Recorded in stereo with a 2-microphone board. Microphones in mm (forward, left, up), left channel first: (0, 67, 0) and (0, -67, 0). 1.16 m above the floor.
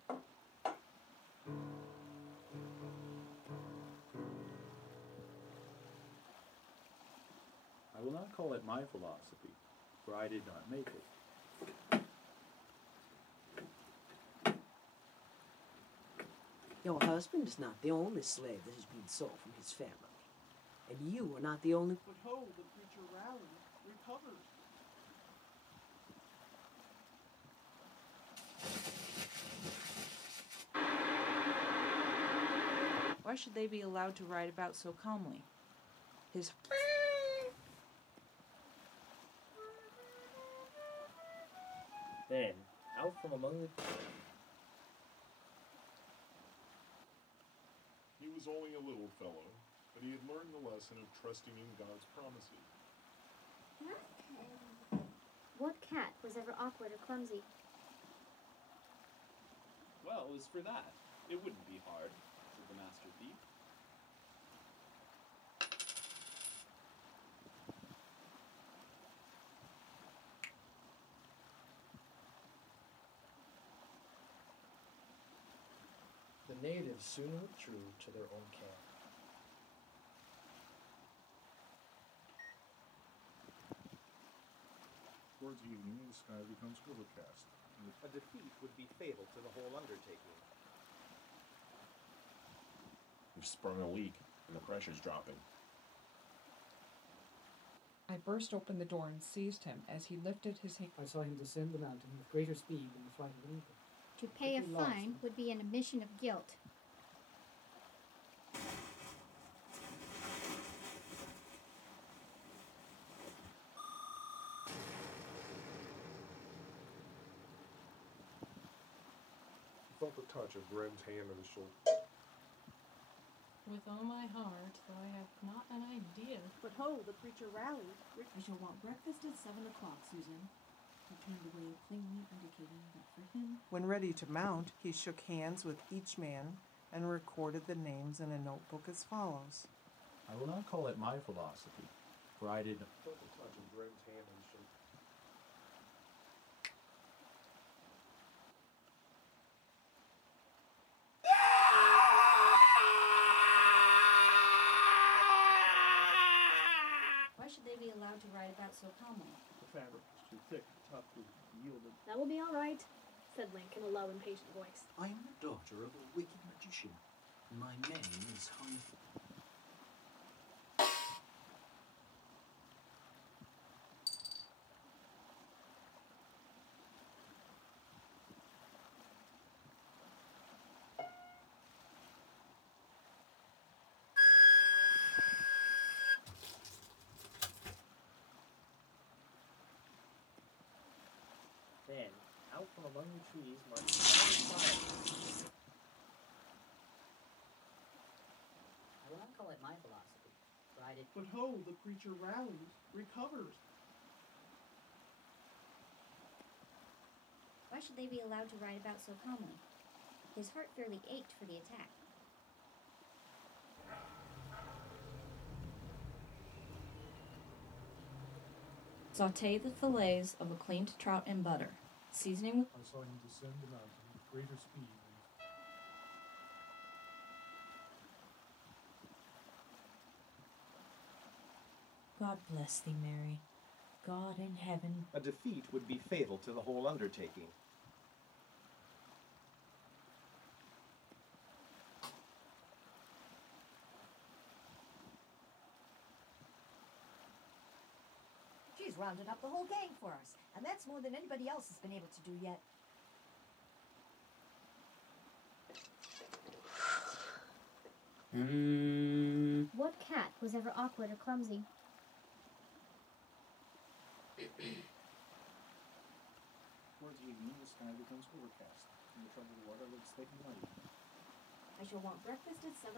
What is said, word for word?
I will not call it my philosophy, for I did not make it. Your husband is not the only slave that has been sold from his family. And you are not the only... But ho, the preacher rallied, recovered. Why should they be allowed to ride about so calmly? His... Then, out from among the... He was only a little fellow, but he had learned the lesson of trusting in God's promises. What cat was ever awkward or clumsy? Well, as for that, it wouldn't be hard, said the master thief. The natives soon withdrew to their own camp. Towards evening, the sky becomes overcast. A defeat would be fatal to the whole undertaking. We've sprung a leak, and the pressure's dropping. I burst open the door and seized him as he lifted his hand. I saw him descend the mountain with greater speed than the flight of an eagle. To pay a fine would be an admission of guilt. He felt the touch of Grim's hand on his shoulder. With all my heart, though I have not an idea. But ho, the preacher rallied. I shall want breakfast at seven o'clock, Susan. He turned away, plainly indicating that for him... When ready to mount, he shook hands with each man and recorded the names in a notebook as follows. I will not call it my philosophy, for I did not... Felt the touch of Grim's hand on his shoulder. Why should they be allowed to ride about so calmly? The fabric is too thick, tough to yield it. That will be all right, said Link in a low, impatient voice. I am the daughter of a wicked magician. My name is High... Then, out from among the trees marched seven fires. I will not call it my philosophy, for I did... But ho, the creature rallies, recovers. Why should they be allowed to ride about so calmly? His heart fairly ached for the attack. Sauté the fillets of a cleaned trout in butter, seasoning with... I saw him descend the mountain with greater speed. God bless thee, Mary. God in heaven. A defeat would be fatal to the whole undertaking. She's rounded up the whole gang for us, and that's more than anybody else has been able to do yet. Mm. What cat was ever awkward or clumsy? Towards evening, the sky becomes overcast, and the troubled water looks thick and muddy. I shall want breakfast at seven.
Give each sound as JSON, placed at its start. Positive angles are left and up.
{"t": 0.1, "sound": "dishes clattering", "side_deg": -5, "distance_m": 1.5}
{"t": 1.4, "sound": "a piano", "side_deg": -20, "distance_m": 0.7}
{"t": 7.9, "sound": "a man speaking", "side_deg": 15, "distance_m": 0.5}
{"t": 10.9, "sound": "a drawer", "side_deg": 15, "distance_m": 0.9}
{"t": 16.8, "sound": "a woman speaking", "side_deg": -5, "distance_m": 0.8}
{"t": 22.1, "sound": "a woman speaking", "side_deg": 55, "distance_m": 0.8}
{"t": 28.4, "sound": "crumpling", "side_deg": -30, "distance_m": 0.8}
{"t": 30.7, "sound": "boiling", "side_deg": -10, "distance_m": 0.6}
{"t": 33.2, "sound": "a woman speaking", "side_deg": -5, "distance_m": 0.5}
{"t": 36.6, "sound": "a cat meowing", "side_deg": -5, "distance_m": 0.9}
{"t": 39.5, "sound": "a flute", "side_deg": 20, "distance_m": 1.6}
{"t": 42.3, "sound": "a man speaking", "side_deg": 55, "distance_m": 0.9}
{"t": 43.8, "sound": "a gunshot", "side_deg": -15, "distance_m": 1.0}
{"t": 48.2, "sound": "a man speaking", "side_deg": 35, "distance_m": 1.0}
{"t": 53.8, "sound": "a child speaking", "side_deg": 70, "distance_m": 1.2}
{"t": 55.5, "sound": "a woman speaking", "side_deg": -20, "distance_m": 0.6}
{"t": 60.0, "sound": "a man speaking", "side_deg": 55, "distance_m": 0.9}
{"t": 65.6, "sound": "a dropped coin", "side_deg": -35, "distance_m": 0.7}
{"t": 70.4, "sound": "a finger snap", "side_deg": 20, "distance_m": 0.6}
{"t": 76.5, "sound": "a man speaking", "side_deg": 60, "distance_m": 1.1}
{"t": 82.3, "sound": "a microwave", "side_deg": 30, "distance_m": 1.4}
{"t": 85.4, "sound": "a man speaking", "side_deg": -20, "distance_m": 1.6}
{"t": 88.0, "sound": "a man speaking", "side_deg": -20, "distance_m": 0.6}
{"t": 93.3, "sound": "a man speaking", "side_deg": 50, "distance_m": 0.7}
{"t": 98.1, "sound": "a woman speaking", "side_deg": -40, "distance_m": 0.6}
{"t": 101.0, "sound": "a man speaking", "side_deg": 45, "distance_m": 1.2}
{"t": 104.2, "sound": "a woman speaking", "side_deg": 70, "distance_m": 0.6}
{"t": 108.5, "sound": "tearing paper", "side_deg": 20, "distance_m": 1.2}
{"t": 113.8, "sound": "an explosion", "side_deg": -15, "distance_m": 0.6}
{"t": 119.9, "sound": "a man speaking", "side_deg": -15, "distance_m": 0.8}
{"t": 121.9, "sound": "a cowbell", "side_deg": 25, "distance_m": 1.5}
{"t": 123.7, "sound": "a woman speaking", "side_deg": 45, "distance_m": 1.3}
{"t": 126.6, "sound": "a woman speaking", "side_deg": 25, "distance_m": 0.5}
{"t": 128.3, "sound": "a woman speaking", "side_deg": 45, "distance_m": 1.6}
{"t": 133.7, "sound": "a woman speaking", "side_deg": 15, "distance_m": 0.5}
{"t": 140.3, "sound": "a man speaking", "side_deg": -25, "distance_m": 0.9}
{"t": 142.9, "sound": "a man speaking", "side_deg": 40, "distance_m": 1.4}
{"t": 146.6, "sound": "a finger snap", "side_deg": 40, "distance_m": 0.7}
{"t": 151.2, "sound": "a scream", "side_deg": 55, "distance_m": 1.3}
{"t": 157.4, "sound": "a woman speaking", "side_deg": 35, "distance_m": 1.3}
{"t": 159.6, "sound": "a man speaking", "side_deg": -15, "distance_m": 1.0}
{"t": 162.1, "sound": "a woman speaking", "side_deg": -20, "distance_m": 0.6}
{"t": 165.0, "sound": "a man speaking", "side_deg": 30, "distance_m": 1.4}
{"t": 167.8, "sound": "a dropped coin", "side_deg": -20, "distance_m": 1.0}
{"t": 170.8, "sound": "a snare drum", "side_deg": 85, "distance_m": 0.8}
{"t": 174.1, "sound": "a dropped coin", "side_deg": 45, "distance_m": 0.6}
{"t": 181.0, "sound": "a piano", "side_deg": 35, "distance_m": 1.1}
{"t": 184.2, "sound": "a flute", "side_deg": 75, "distance_m": 0.6}
{"t": 186.3, "sound": "sawing", "side_deg": -25, "distance_m": 1.5}
{"t": 191.9, "sound": "a man speaking", "side_deg": 25, "distance_m": 1.1}
{"t": 193.8, "sound": "a splash", "side_deg": 50, "distance_m": 0.5}
{"t": 199.0, "sound": "a man speaking", "side_deg": 30, "distance_m": 1.6}
{"t": 201.2, "sound": "a woman speaking", "side_deg": 80, "distance_m": 0.8}
{"t": 207.7, "sound": "a woman speaking", "side_deg": 85, "distance_m": 0.9}
{"t": 213.8, "sound": "a dog barking", "side_deg": -20, "distance_m": 0.8}
{"t": 219.1, "sound": "a woman speaking", "side_deg": 75, "distance_m": 0.9}
{"t": 222.7, "sound": "a man speaking", "side_deg": 35, "distance_m": 1.7}
{"t": 225.4, "sound": "a trumpet", "side_deg": 45, "distance_m": 1.5}
{"t": 232.2, "sound": "a woman speaking", "side_deg": 60, "distance_m": 1.2}
{"t": 235.1, "sound": "a man speaking", "side_deg": -25, "distance_m": 1.0}
{"t": 242.0, "sound": "a snare drum", "side_deg": 30, "distance_m": 0.6}
{"t": 248.8, "sound": "a woman speaking", "side_deg": 30, "distance_m": 0.8}
{"t": 255.7, "sound": "breathing", "side_deg": -5, "distance_m": 0.5}
{"t": 258.3, "sound": "singing", "side_deg": 70, "distance_m": 1.2}
{"t": 259.7, "sound": "a woman speaking", "side_deg": -30, "distance_m": 0.9}
{"t": 264.4, "sound": "a cough", "side_deg": 0, "distance_m": 0.7}
{"t": 267.0, "sound": "a man speaking", "side_deg": 50, "distance_m": 1.4}
{"t": 271.8, "sound": "a woman speaking", "side_deg": 55, "distance_m": 1.0}